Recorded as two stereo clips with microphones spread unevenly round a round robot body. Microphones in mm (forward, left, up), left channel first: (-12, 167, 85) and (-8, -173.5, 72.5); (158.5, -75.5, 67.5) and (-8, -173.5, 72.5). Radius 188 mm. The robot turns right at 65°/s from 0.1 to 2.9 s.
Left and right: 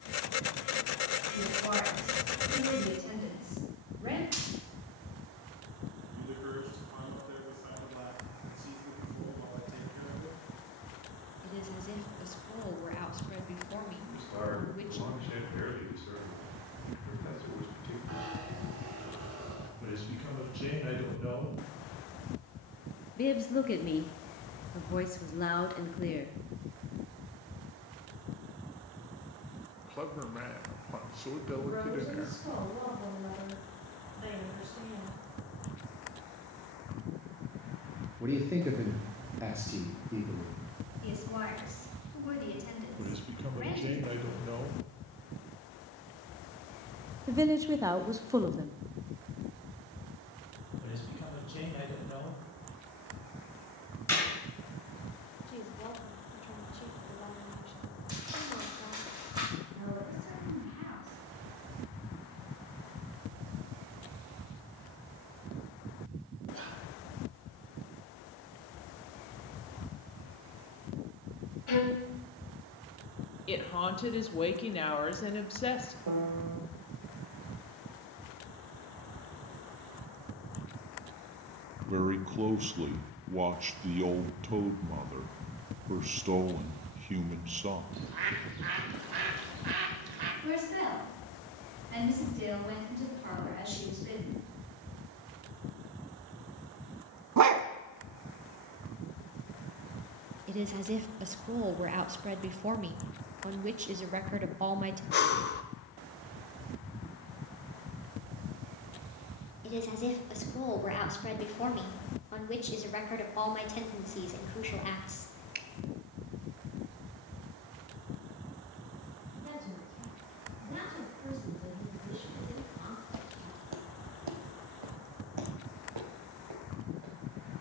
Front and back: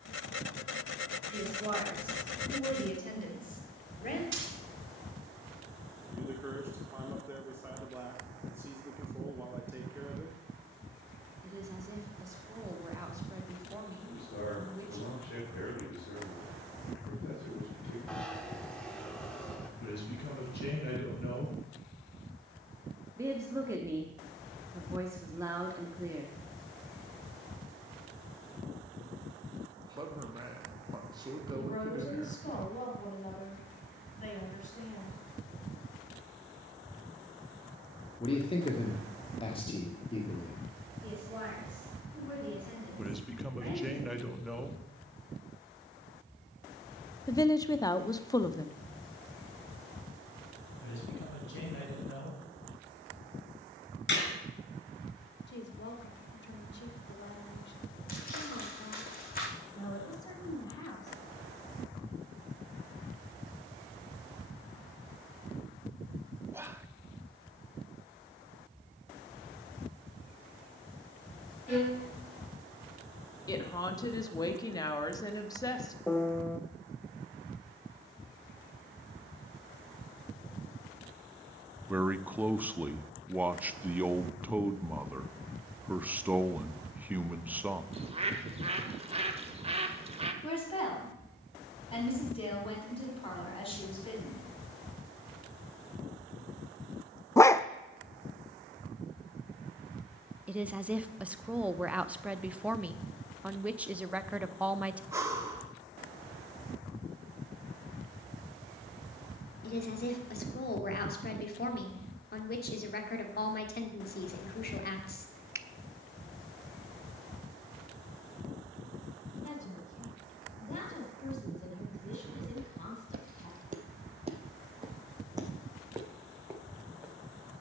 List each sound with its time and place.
1.3 s a woman speaking: 115° right, 3.5 m; by 4.2 s 15° right, 3.5 m
4.3 s a dropped coin: 140° right, 2.5 m
6.1 s a man speaking: 75° right, 1.8 m
11.4 s a woman speaking: 145° left, 1.4 m
14.0 s a man speaking: 65° left, 2.5 m
18.1 s a zipper: 55° right, 1.8 m
19.8 s a man speaking: straight ahead, 5 m
23.2 s a woman speaking: 140° left, 0.8 m
29.8 s a man speaking: 170° right, 1.1 m
31.6 s a woman speaking: 20° right, 4.5 m
38.2 s a man speaking: 15° right, 1.5 m
41.0 s a woman speaking: 125° left, 3 m
43.0 s a man speaking: 60° right, 1.3 m
47.3 s a woman speaking: 20° right, 0.8 m
50.8 s a man speaking: 15° left, 3.5 m
54.1 s a clap: 5° left, 6.5 m
55.5 s a woman speaking: 15° left, 1.7 m
58.1 s frying: 10° right, 5.5 m
59.7 s a woman speaking: 40° right, 4 m
66.5 s whispering: 75° right, 0.9 m
71.7 s a violin: 105° left, 3 m
73.5 s a woman speaking: 40° left, 1.0 m
76.1 s a piano: 50° right, 0.8 m
81.9 s a man speaking: 75° right, 0.6 m
87.9 s a bird: 90° right, 1.3 m
90.4 s a woman speaking: 30° right, 5.5 m
97.4 s a dog barking: 50° right, 0.6 m
100.5 s a woman speaking: 70° right, 0.6 m
105.1 s breathing: 140° left, 0.7 m
109.6 s a woman speaking: 25° left, 1.8 m
115.5 s a finger snap: 85° right, 0.7 m
119.4 s a woman speaking: 20° right, 4.5 m
122.5 s footsteps: 150° right, 0.9 m; by 127.6 s 65° right, 3 m